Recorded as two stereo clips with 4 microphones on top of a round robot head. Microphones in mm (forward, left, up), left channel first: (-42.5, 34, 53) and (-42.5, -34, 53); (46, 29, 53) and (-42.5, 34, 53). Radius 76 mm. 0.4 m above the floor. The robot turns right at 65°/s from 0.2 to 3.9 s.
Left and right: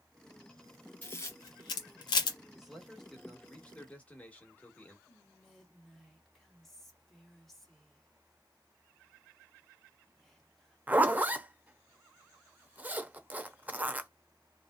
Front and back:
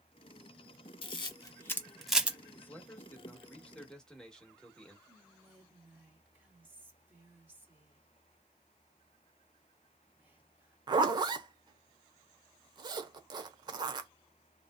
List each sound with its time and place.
1.0 s a camera shutter: 15° left, 0.9 m; by 2.4 s 105° left, 0.9 m
2.5 s a man speaking: 20° right, 1.3 m; by 5.0 s 65° left, 1.3 m
5.1 s whispering: 175° left, 1.4 m
10.9 s a zipper: 155° right, 0.7 m